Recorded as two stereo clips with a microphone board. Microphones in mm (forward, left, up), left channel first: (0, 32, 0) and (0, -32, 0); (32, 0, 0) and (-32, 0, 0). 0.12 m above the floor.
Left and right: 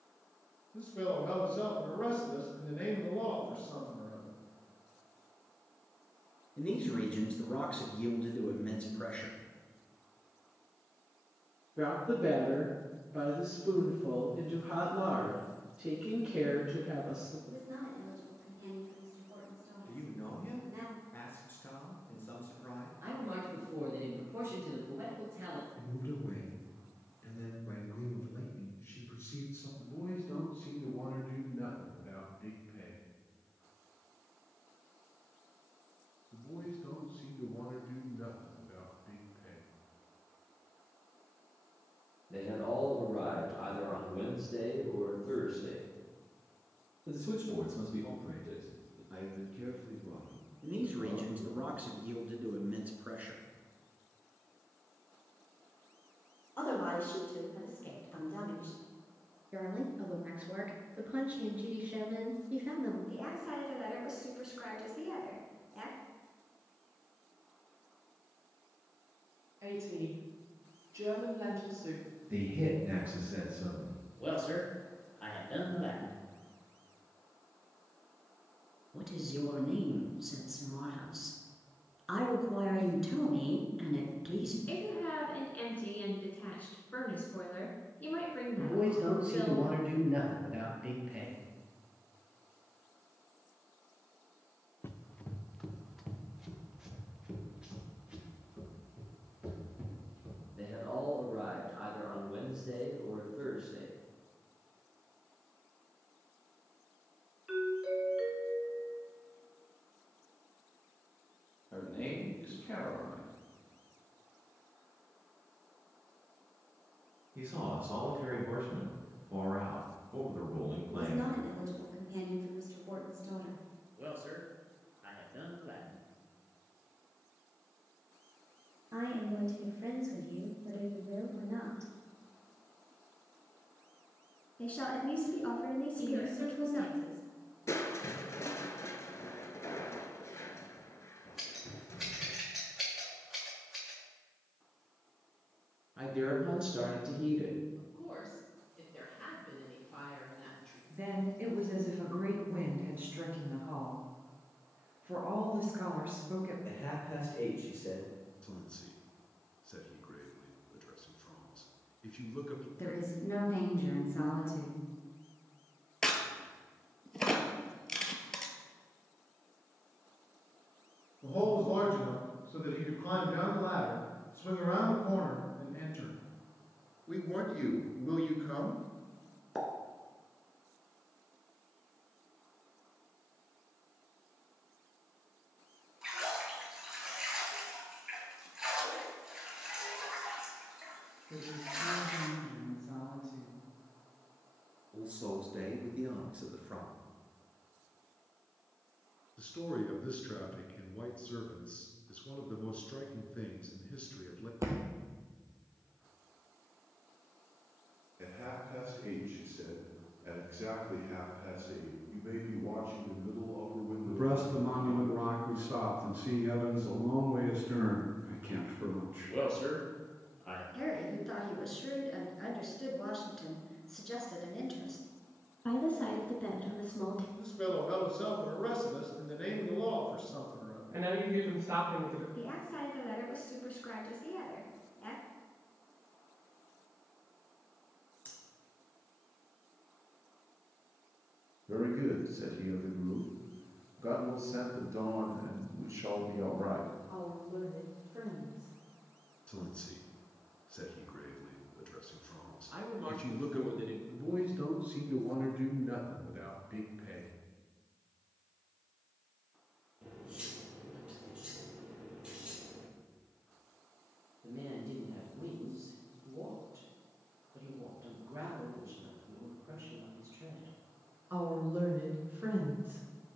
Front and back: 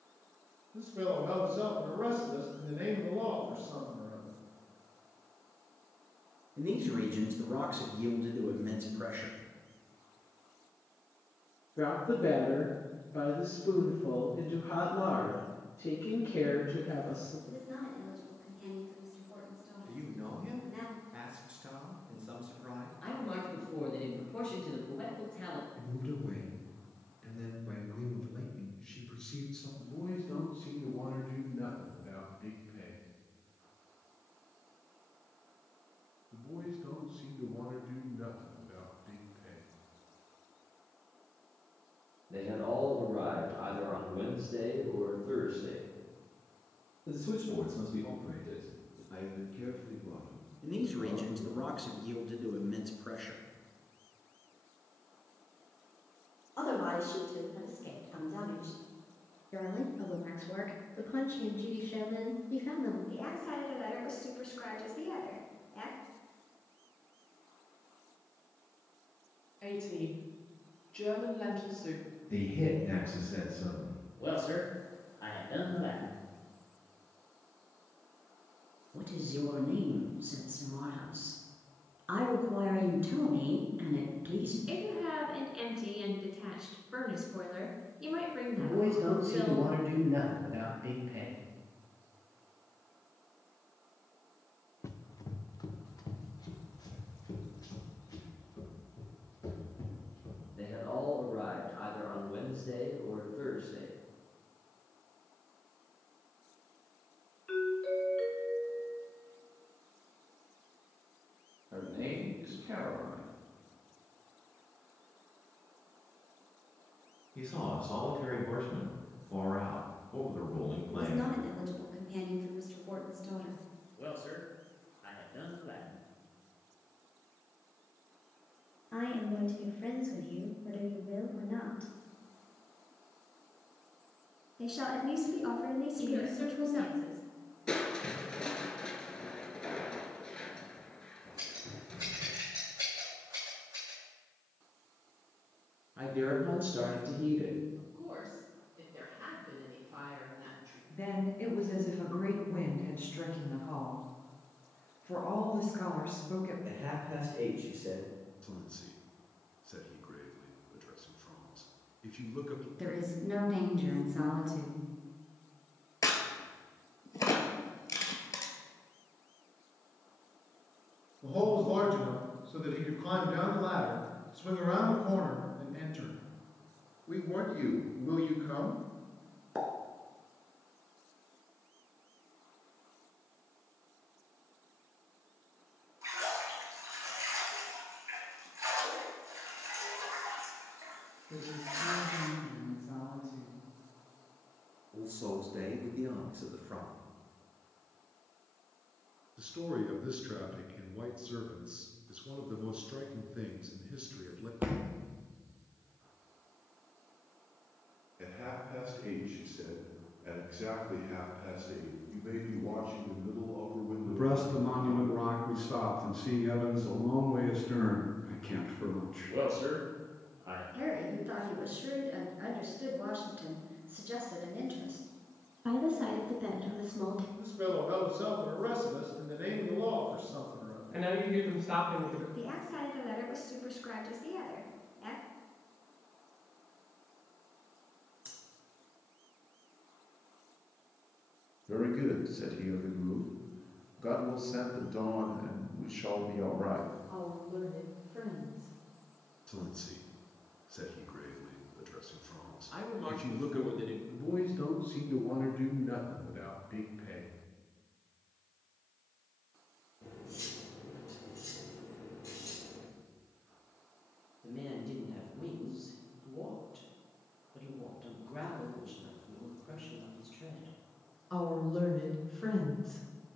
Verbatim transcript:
This fellow held us up and arrested us in the name of the law for something or other. In these regions, the rocks have yielded to immense pressure. Drop the batter by the spoonful into hot lard, taking care to have a... Sl- he was not an eligible companion for Mister Horton's daughter. Do you know him? No. Asked Tom in some surprise. I remarked before that in proportion to the poetical talent... He moved away, and then by a gleam of lightning, she perceived something. The boys don't seem to want to do nothing without Big Peg. The boys don't seem to want to do nothing without Big Peg. They had all arrived either on Wednesday or Thursday. The switchboards must be operated. I have been carefully brought them. In these regions, the rocks have yielded to immense pressure. Otherwise, she too had escaped undamaged. During length of Lamarck's work, the Punch and Judy Chauvin, he found them. The one side of the letter was superscribed as the other. F. eighty. German lentil soup. They hit, Naxa said suddenly. Well, sir, I have done the Latin. What is your name? Said Sir Morehouse. I require you tell me, and it please. If you have an empty and detached furnace boiler, you might bring that along. The boys don't seem to want to do nothing without Big Peg. They had all arrived either on Wednesday or Thursday. Her name is Caroline. He saw a solitary horseman far out over the rolling plain. He was not an eligible companion for Mister Horton's daughter. Well, sir, I have done the Latin. I am going to make friends with you, whether you will or not. They shall at least be offered in a spirit which will not... I thereupon started to heat it. Of course, if there had been any fire in that tree... Then it was as if a great wind had stricken the hall. For all the scholars spoke at... At half past eight, she said. Excellency, said he gravely, addressing Franz, if you look up... There is no danger in solitude. The hall was large enough so that he could climb down the ladder, swing around the corner, and enter. We want you. Will you come? There is no danger in solitude. All Souls Day with the Arks at the front. The story of this traffic in white servants is one of the most striking things in the history of labor. At half past eight, she said. At exactly half past eight, you may be watching the middle upper window. Abreast the Monument Rock, we stopped, and seeing Evans a long way astern, I camped for lunch. Well, sir, I... Harry, who thought he was shrewd and understood Washington, suggested an interest. By the side of the bed on a small table. This fellow held us up and arrested us in the name of the law for something or other. And now you hear them stopping with a... The one side of the letter was superscribed as the other. F. Very good, said he of the group. God will send the dawn and we shall be all right. Our learned friends. Excellency, said he gravely, addressing Franz. I remarked if you look before that in... The boys don't seem to want to do nothing without Big Peg. The man didn't have wings, he walked. But he walked on gravel which left no impression of his tread. Our learned friends.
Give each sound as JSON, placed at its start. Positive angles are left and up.
{"t": 0.7, "sound": "a man speaking", "azimuth_deg": 150, "distance_m": 2.5}
{"t": 6.6, "sound": "a man speaking", "azimuth_deg": 155, "distance_m": 1.6}
{"t": 11.8, "sound": "a woman speaking", "azimuth_deg": -15, "distance_m": 2.5}
{"t": 17.5, "sound": "a woman speaking", "azimuth_deg": -100, "distance_m": 2.5}
{"t": 19.9, "sound": "a man speaking", "azimuth_deg": 120, "distance_m": 1.8}
{"t": 23.0, "sound": "a man speaking", "azimuth_deg": -70, "distance_m": 1.6}
{"t": 25.8, "sound": "a man speaking", "azimuth_deg": 75, "distance_m": 2.5}
{"t": 29.8, "sound": "a man speaking", "azimuth_deg": 45, "distance_m": 2.0}
{"t": 36.3, "sound": "a man speaking", "azimuth_deg": 120, "distance_m": 1.3}
{"t": 42.3, "sound": "a man speaking", "azimuth_deg": -175, "distance_m": 2.5}
{"t": 47.1, "sound": "a man speaking", "azimuth_deg": -30, "distance_m": 3.0}
{"t": 49.1, "sound": "a man speaking", "azimuth_deg": -35, "distance_m": 1.3}
{"t": 50.6, "sound": "a man speaking", "azimuth_deg": -85, "distance_m": 1.1}
{"t": 56.6, "sound": "a woman speaking", "azimuth_deg": 40, "distance_m": 3.0}
{"t": 59.5, "sound": "a woman speaking", "azimuth_deg": -30, "distance_m": 1.7}
{"t": 63.1, "sound": "a woman speaking", "azimuth_deg": -30, "distance_m": 1.5}
{"t": 69.6, "sound": "a woman speaking", "azimuth_deg": -75, "distance_m": 2.5}
{"t": 72.3, "sound": "a man speaking", "azimuth_deg": -40, "distance_m": 2.5}
{"t": 74.2, "sound": "a man speaking", "azimuth_deg": 15, "distance_m": 2.5}
{"t": 78.9, "sound": "a woman speaking", "azimuth_deg": -170, "distance_m": 1.5}
{"t": 84.7, "sound": "a woman speaking", "azimuth_deg": 110, "distance_m": 1.7}
{"t": 88.6, "sound": "a man speaking", "azimuth_deg": -155, "distance_m": 1.9}
{"t": 94.8, "sound": "running footsteps", "azimuth_deg": 40, "distance_m": 0.6}
{"t": 100.5, "sound": "a man speaking", "azimuth_deg": -30, "distance_m": 1.6}
{"t": 107.5, "sound": "a doorbell", "azimuth_deg": -35, "distance_m": 1.7}
{"t": 111.7, "sound": "a man speaking", "azimuth_deg": 155, "distance_m": 2.5}
{"t": 117.3, "sound": "a man speaking", "azimuth_deg": -55, "distance_m": 2.0}
{"t": 120.9, "sound": "a woman speaking", "azimuth_deg": -90, "distance_m": 2.5}
{"t": 124.0, "sound": "a man speaking", "azimuth_deg": -45, "distance_m": 2.0}
{"t": 128.9, "sound": "a woman speaking", "azimuth_deg": -70, "distance_m": 2.5}
{"t": 134.6, "sound": "a woman speaking", "azimuth_deg": 105, "distance_m": 1.4}
{"t": 136.0, "sound": "a woman speaking", "azimuth_deg": -75, "distance_m": 2.0}
{"t": 137.7, "sound": "crushing", "azimuth_deg": 70, "distance_m": 0.5}
{"t": 141.4, "sound": "scissors", "azimuth_deg": -175, "distance_m": 2.5}
{"t": 146.0, "sound": "a woman speaking", "azimuth_deg": -155, "distance_m": 1.7}
{"t": 147.8, "sound": "a woman speaking", "azimuth_deg": 165, "distance_m": 2.5}
{"t": 150.9, "sound": "a woman speaking", "azimuth_deg": -45, "distance_m": 1.7}
{"t": 156.7, "sound": "a man speaking", "azimuth_deg": 135, "distance_m": 3.0}
{"t": 158.4, "sound": "a man speaking", "azimuth_deg": 45, "distance_m": 1.2}
{"t": 162.8, "sound": "a woman speaking", "azimuth_deg": 100, "distance_m": 1.4}
{"t": 166.0, "sound": "a crack", "azimuth_deg": 10, "distance_m": 0.9}
{"t": 171.2, "sound": "a man speaking", "azimuth_deg": 85, "distance_m": 2.0}
{"t": 177.1, "sound": "a man speaking", "azimuth_deg": 15, "distance_m": 1.4}
{"t": 179.6, "sound": "a pop", "azimuth_deg": 180, "distance_m": 1.1}
{"t": 186.0, "sound": "a splash", "azimuth_deg": -165, "distance_m": 1.1}
{"t": 191.3, "sound": "a woman speaking", "azimuth_deg": 10, "distance_m": 1.6}
{"t": 194.9, "sound": "a man speaking", "azimuth_deg": -150, "distance_m": 1.4}
{"t": 199.4, "sound": "a man speaking", "azimuth_deg": 130, "distance_m": 1.1}
{"t": 204.6, "sound": "a thud", "azimuth_deg": -120, "distance_m": 0.9}
{"t": 208.2, "sound": "a man speaking", "azimuth_deg": -125, "distance_m": 2.5}
{"t": 214.1, "sound": "a man speaking", "azimuth_deg": -75, "distance_m": 1.6}
{"t": 219.3, "sound": "a man speaking", "azimuth_deg": 165, "distance_m": 2.5}
{"t": 220.7, "sound": "a woman speaking", "azimuth_deg": 170, "distance_m": 1.7}
{"t": 225.7, "sound": "a woman speaking", "azimuth_deg": 130, "distance_m": 1.5}
{"t": 227.4, "sound": "a man speaking", "azimuth_deg": 160, "distance_m": 1.6}
{"t": 230.9, "sound": "a woman speaking", "azimuth_deg": -105, "distance_m": 1.7}
{"t": 232.3, "sound": "a woman speaking", "azimuth_deg": 80, "distance_m": 1.3}
{"t": 238.2, "sound": "breathing", "azimuth_deg": 135, "distance_m": 1.5}
{"t": 241.7, "sound": "a man speaking", "azimuth_deg": -85, "distance_m": 1.7}
{"t": 247.1, "sound": "a woman speaking", "azimuth_deg": -125, "distance_m": 2.0}
{"t": 249.5, "sound": "a man speaking", "azimuth_deg": 55, "distance_m": 1.3}
{"t": 252.7, "sound": "a man speaking", "azimuth_deg": -85, "distance_m": 1.2}
{"t": 254.1, "sound": "a man speaking", "azimuth_deg": -40, "distance_m": 1.5}
{"t": 260.0, "sound": "cutlery clinking", "azimuth_deg": -20, "distance_m": 1.9}
{"t": 264.4, "sound": "a woman speaking", "azimuth_deg": -85, "distance_m": 2.5}
{"t": 271.3, "sound": "a woman speaking", "azimuth_deg": -80, "distance_m": 1.9}